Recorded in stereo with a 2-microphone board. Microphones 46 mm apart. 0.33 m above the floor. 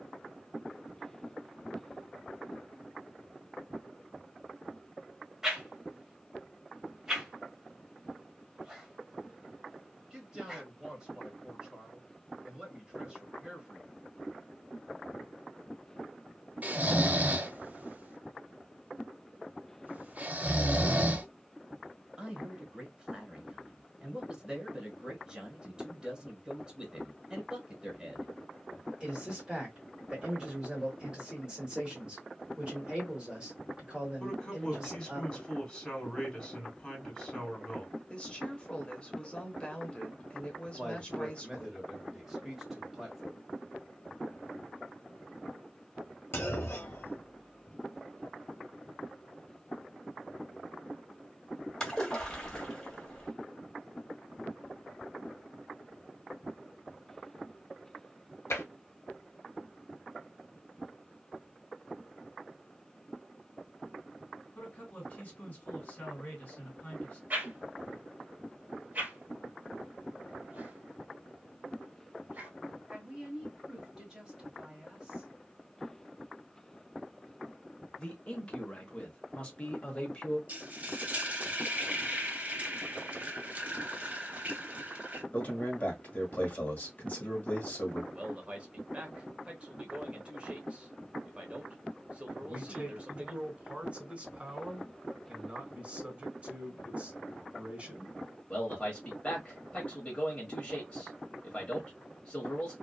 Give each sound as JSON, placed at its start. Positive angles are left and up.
{"t": 5.4, "sound": "a whoosh", "side_deg": -10, "distance_m": 0.9}
{"t": 10.1, "sound": "a man speaking", "side_deg": -15, "distance_m": 1.2}
{"t": 16.6, "sound": "snoring", "side_deg": -35, "distance_m": 0.5}
{"t": 22.2, "sound": "a man speaking", "side_deg": -15, "distance_m": 1.0}
{"t": 29.0, "sound": "a man speaking", "side_deg": -20, "distance_m": 1.7}
{"t": 34.2, "sound": "a man speaking", "side_deg": 15, "distance_m": 1.6}
{"t": 38.1, "sound": "a woman speaking", "side_deg": 25, "distance_m": 0.9}
{"t": 40.6, "sound": "a man speaking", "side_deg": -5, "distance_m": 1.2}
{"t": 46.3, "sound": "a clunk", "side_deg": 55, "distance_m": 0.8}
{"t": 51.8, "sound": "a splash", "side_deg": 15, "distance_m": 1.2}
{"t": 58.5, "sound": "tapping", "side_deg": 65, "distance_m": 0.9}
{"t": 64.5, "sound": "a man speaking", "side_deg": 35, "distance_m": 2.0}
{"t": 67.3, "sound": "a whoosh", "side_deg": -35, "distance_m": 1.3}
{"t": 72.9, "sound": "a woman speaking", "side_deg": -10, "distance_m": 1.5}
{"t": 78.0, "sound": "a man speaking", "side_deg": 25, "distance_m": 0.9}
{"t": 80.5, "sound": "frying", "side_deg": -30, "distance_m": 0.9}
{"t": 85.3, "sound": "a man speaking", "side_deg": 40, "distance_m": 1.4}
{"t": 88.1, "sound": "a man speaking", "side_deg": -25, "distance_m": 1.0}
{"t": 92.4, "sound": "a man speaking", "side_deg": -25, "distance_m": 1.1}
{"t": 98.5, "sound": "a man speaking", "side_deg": 25, "distance_m": 1.2}